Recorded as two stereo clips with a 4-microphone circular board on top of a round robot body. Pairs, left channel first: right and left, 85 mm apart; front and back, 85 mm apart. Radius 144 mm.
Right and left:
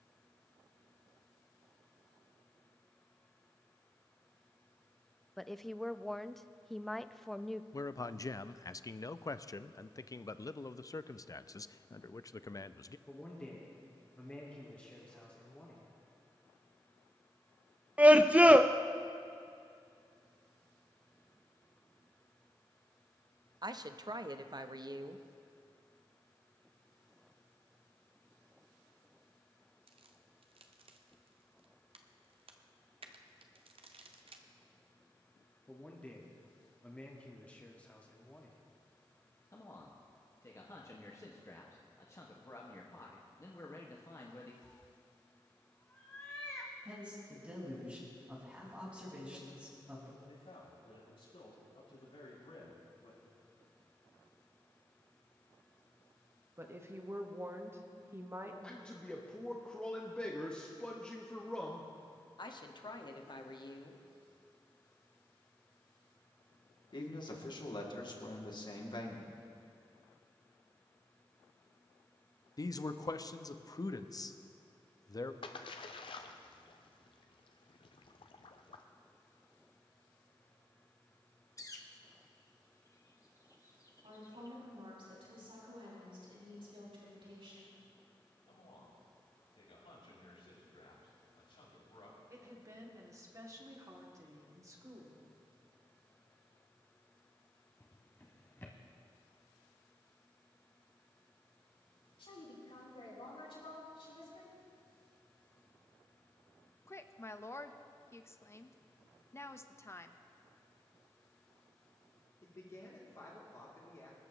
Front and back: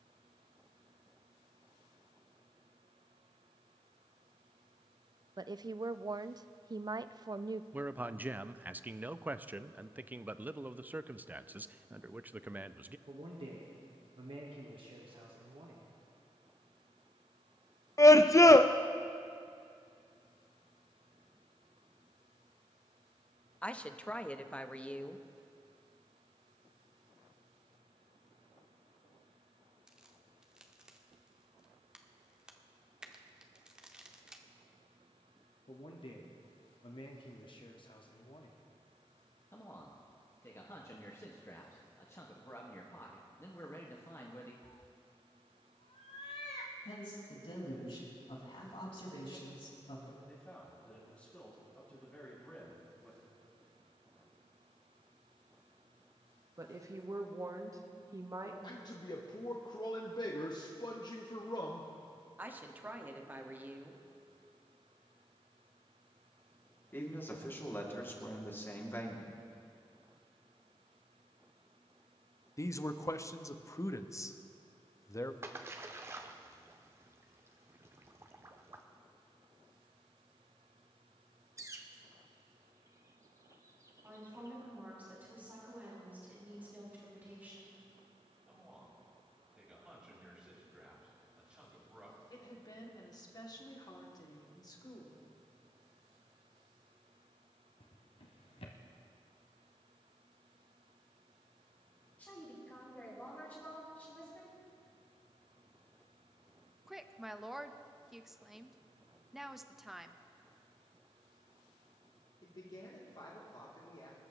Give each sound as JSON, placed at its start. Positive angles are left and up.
{"t": 5.4, "sound": "a woman speaking", "azimuth_deg": -175, "distance_m": 0.6}
{"t": 7.7, "sound": "a man speaking", "azimuth_deg": -115, "distance_m": 0.6}
{"t": 13.1, "sound": "a man speaking", "azimuth_deg": -165, "distance_m": 2.0}
{"t": 18.0, "sound": "a scream", "azimuth_deg": 25, "distance_m": 0.6}
{"t": 23.6, "sound": "a woman speaking", "azimuth_deg": 75, "distance_m": 0.9}
{"t": 29.9, "sound": "a crack", "azimuth_deg": 100, "distance_m": 0.9}
{"t": 35.7, "sound": "a man speaking", "azimuth_deg": -15, "distance_m": 1.6}
{"t": 39.5, "sound": "a man speaking", "azimuth_deg": -50, "distance_m": 1.6}
{"t": 44.6, "sound": "a cat meowing", "azimuth_deg": -20, "distance_m": 0.6}
{"t": 46.9, "sound": "a man speaking", "azimuth_deg": 15, "distance_m": 5.5}
{"t": 50.2, "sound": "a man speaking", "azimuth_deg": -75, "distance_m": 7.0}
{"t": 56.6, "sound": "a woman speaking", "azimuth_deg": 145, "distance_m": 1.3}
{"t": 58.6, "sound": "a man speaking", "azimuth_deg": -15, "distance_m": 1.4}
{"t": 62.4, "sound": "a woman speaking", "azimuth_deg": -115, "distance_m": 1.6}
{"t": 66.9, "sound": "a man speaking", "azimuth_deg": -65, "distance_m": 2.5}
{"t": 72.6, "sound": "a man speaking", "azimuth_deg": -50, "distance_m": 0.9}
{"t": 75.4, "sound": "a splash", "azimuth_deg": -115, "distance_m": 0.7}
{"t": 81.6, "sound": "a bird", "azimuth_deg": -135, "distance_m": 1.4}
{"t": 84.0, "sound": "a woman speaking", "azimuth_deg": 110, "distance_m": 6.0}
{"t": 88.5, "sound": "a man speaking", "azimuth_deg": -100, "distance_m": 6.0}
{"t": 92.3, "sound": "a woman speaking", "azimuth_deg": 40, "distance_m": 2.5}
{"t": 97.8, "sound": "a drawer", "azimuth_deg": -20, "distance_m": 1.3}
{"t": 102.2, "sound": "a woman speaking", "azimuth_deg": -75, "distance_m": 7.0}
{"t": 106.9, "sound": "a woman speaking", "azimuth_deg": -100, "distance_m": 1.0}
{"t": 112.4, "sound": "a man speaking", "azimuth_deg": -35, "distance_m": 2.5}